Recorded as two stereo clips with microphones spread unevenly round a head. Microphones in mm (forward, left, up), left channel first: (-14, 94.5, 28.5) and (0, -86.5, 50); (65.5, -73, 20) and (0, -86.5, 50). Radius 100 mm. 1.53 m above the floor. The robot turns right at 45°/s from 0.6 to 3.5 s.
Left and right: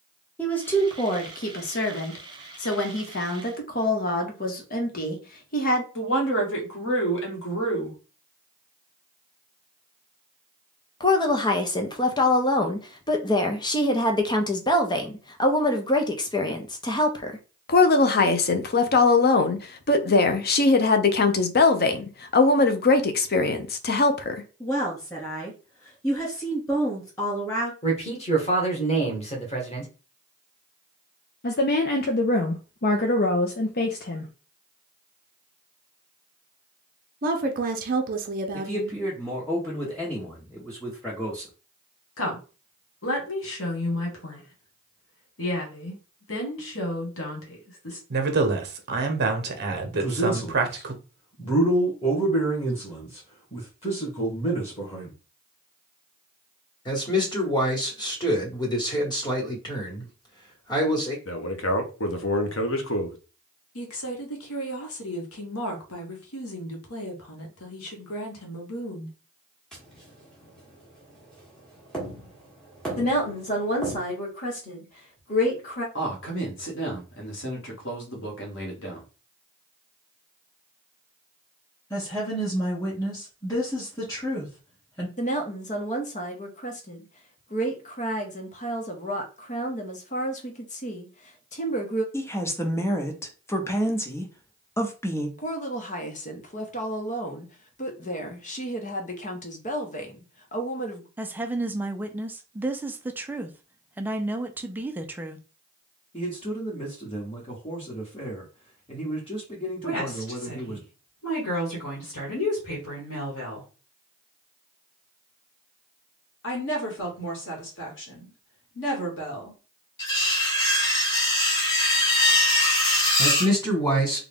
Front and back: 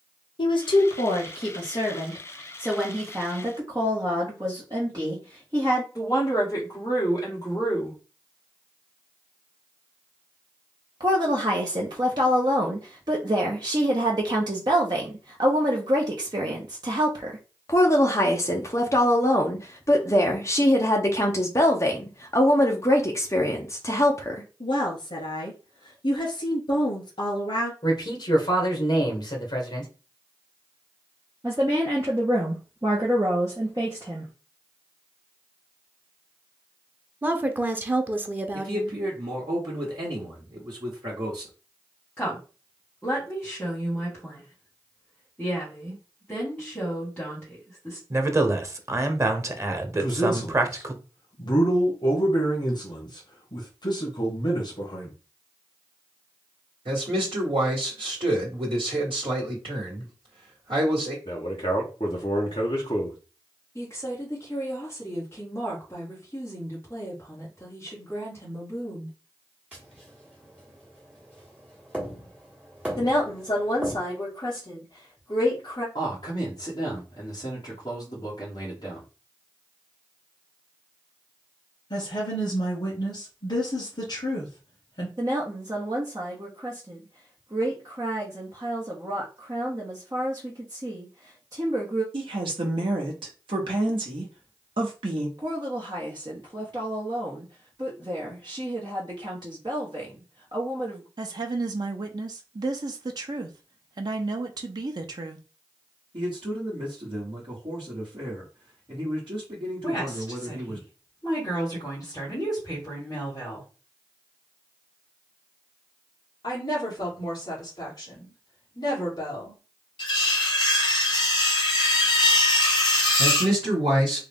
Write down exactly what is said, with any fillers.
He was too poor to keep a servant, so when he found that the coal hod was empty, he had The wonder of it grew and grew. Poor little Hyacinth, left all alone, but there, she had had the Countess Belvane, a woman of great experience, to help her. Poor little Hyacinth, left all alone, but there, she had had the Countess Belvane, a woman of great experience, to help her. Well, said I, you have seen bones all around. Repeat your father's name, said the president. As the man entered the room, Margaret arose and faced him. Lawford glanced helplessly about him. If he appeared more open with anyone, it was with Fragoso. Come, let me show you my plan. The Abbey then showed Dante's. This... Nevertheless, I am bound to add that some insolent, practical... brutal, overbearing insolence with physical menace behind. As Mister Weiss stood with his head slightly turned, I was... A... That would account for the foreign cut of his clothes. He excited the curiosity of King Mark by refusing to play upon it till he should grant him a boon. The mountains on one side were crusted. Great cra- Ah, come in, sit down. And the senator closed the book and laid it down. As heaven is my witness, this is the truth. And the mountains on one side were crusted. Great crags and piles of rock crowned them as far as we could see. Timber grew. He has the merit, for Pansy, of being... Poor little Hyacinth, left all alone, but there, she had had the Countess Belvane, a woman of... As heaven is my witness, this is the truth, and I know it to be the truth. He had stood in the midst of them like a horse at a fair, and he was just beginning to Rest, wonder whether he was... My girls are going to start a newspaper in Melville. I never felt more satisfaction. Never, Belle. As Mister Weiss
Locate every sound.
0.4 s a woman speaking: 10° left, 1.0 m; by 5.8 s 140° left, 1.0 m
6.0 s a woman speaking: 70° left, 1.5 m
11.0 s a woman speaking: 165° left, 0.7 m
17.7 s a woman speaking: 60° left, 0.6 m
24.6 s a woman speaking: 20° left, 1.9 m
27.8 s a man speaking: 35° left, 1.3 m
31.4 s a woman speaking: 135° left, 0.5 m
37.2 s a woman speaking: 125° right, 0.7 m
38.5 s a man speaking: straight behind, 0.9 m
42.2 s a woman speaking: 90° left, 1.6 m
48.1 s a man speaking: 120° right, 0.9 m
49.9 s a man speaking: 30° left, 1.4 m
56.9 s a man speaking: 160° left, 1.3 m
61.2 s a man speaking: 75° left, 0.8 m
63.8 s a woman speaking: 90° left, 1.2 m
69.7 s tapping: 170° right, 1.3 m
73.0 s a woman speaking: 45° left, 1.9 m
76.0 s a man speaking: 65° left, 1.6 m
81.9 s a woman speaking: 20° left, 1.9 m
85.2 s a woman speaking: 150° left, 0.9 m
92.1 s a woman speaking: 170° left, 0.9 m
95.4 s a woman speaking: 145° left, 0.9 m
101.2 s a woman speaking: 165° right, 0.5 m
106.1 s a man speaking: 155° left, 1.1 m
109.8 s a woman speaking: 80° left, 1.5 m
116.4 s a woman speaking: 65° left, 1.9 m
120.0 s cutlery clinking: 25° left, 2.5 m
123.2 s a man speaking: 170° left, 1.7 m